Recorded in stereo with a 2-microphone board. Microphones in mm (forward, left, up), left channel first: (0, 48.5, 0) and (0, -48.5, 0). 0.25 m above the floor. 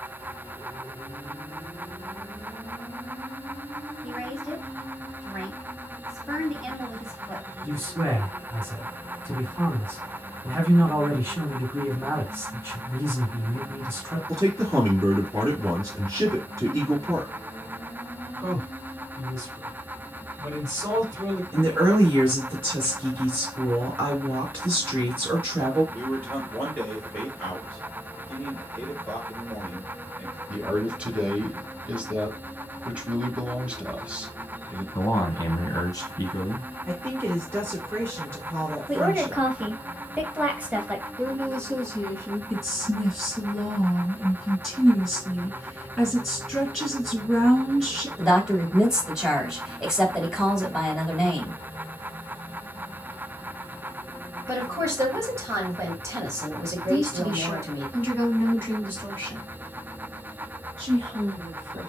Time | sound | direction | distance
4.0 | a woman speaking | 5° right (ahead or behind) | 1.6 m
7.6 | a man speaking | 25° right (ahead or behind) | 2 m
14.3 | a man speaking | 35° right (ahead or behind) | 3.5 m
18.4 | a man speaking | 30° right (ahead or behind) | 2.5 m
21.5 | a woman speaking | 20° right (ahead or behind) | 3.5 m
25.9 | a man speaking | 20° right (ahead or behind) | 3 m
30.5 | a man speaking | 15° right (ahead or behind) | 1.4 m
35.0 | a man speaking | 40° left (ahead or behind) | 1.3 m
36.9 | a woman speaking | 25° right (ahead or behind) | 3 m
38.9 | a woman speaking | 15° right (ahead or behind) | 1.0 m
41.2 | a woman speaking | 30° right (ahead or behind) | 1.1 m
42.5 | a woman speaking | 5° right (ahead or behind) | 2.5 m
48.2 | a woman speaking | 5° right (ahead or behind) | 1.7 m
54.5 | a woman speaking | 30° right (ahead or behind) | 1.4 m
56.9 | a woman speaking | 20° right (ahead or behind) | 2.5 m
60.8 | a woman speaking | 20° right (ahead or behind) | 2.5 m